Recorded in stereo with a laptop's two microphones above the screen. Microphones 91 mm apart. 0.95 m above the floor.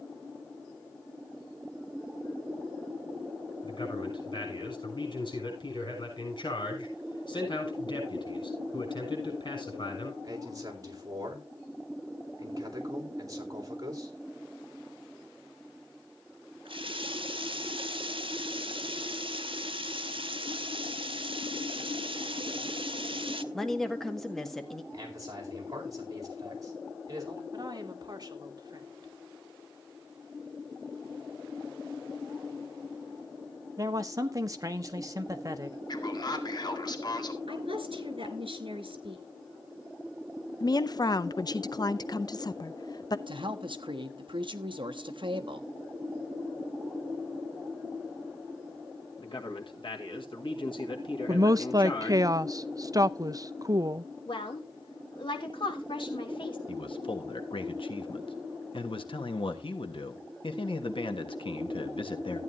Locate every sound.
3.6 s a man speaking: 55° left (ahead or behind), 7 m
10.2 s a man speaking: 40° right (ahead or behind), 4 m
16.6 s a running tap: 70° right (ahead or behind), 0.7 m
23.5 s a woman speaking: 5° left (ahead or behind), 1.7 m
24.9 s a man speaking: 40° right (ahead or behind), 4.5 m
27.5 s a woman speaking: 45° right (ahead or behind), 2 m
33.8 s a man speaking: 40° right (ahead or behind), 1.4 m
35.9 s a man speaking: 45° left (ahead or behind), 1.8 m
37.5 s a woman speaking: 70° right (ahead or behind), 3 m
40.6 s a woman speaking: 45° left (ahead or behind), 0.6 m
43.3 s a woman speaking: 60° right (ahead or behind), 1.2 m
49.2 s a man speaking: 60° left (ahead or behind), 1.9 m
51.3 s a woman speaking: 40° right (ahead or behind), 0.5 m
54.2 s a woman speaking: 60° left (ahead or behind), 3 m
56.7 s a man speaking: 65° left (ahead or behind), 1.4 m